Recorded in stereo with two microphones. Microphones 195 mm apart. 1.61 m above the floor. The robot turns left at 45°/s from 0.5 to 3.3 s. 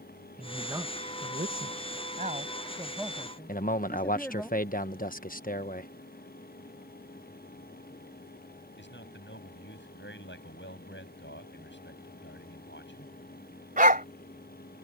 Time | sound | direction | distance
0.4 | a man speaking | 5° right | ?
2.2 | a man speaking | 135° right | ?
3.5 | a man speaking | 50° left (ahead or behind) | ?
8.8 | a man speaking | 85° left | ?
13.8 | a dog barking | 50° right (ahead or behind) | ?